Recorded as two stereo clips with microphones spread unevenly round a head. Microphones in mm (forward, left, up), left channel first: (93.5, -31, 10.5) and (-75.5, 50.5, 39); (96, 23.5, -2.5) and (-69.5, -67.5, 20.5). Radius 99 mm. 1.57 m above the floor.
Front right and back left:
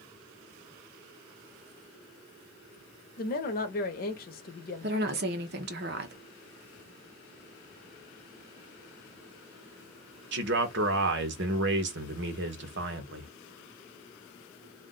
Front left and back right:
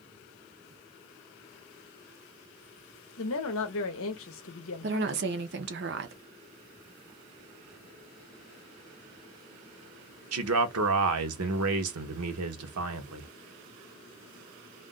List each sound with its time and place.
3.2 s a woman speaking: 20° left, 0.7 m
4.8 s a woman speaking: 175° right, 0.6 m
10.3 s a man speaking: 170° right, 0.9 m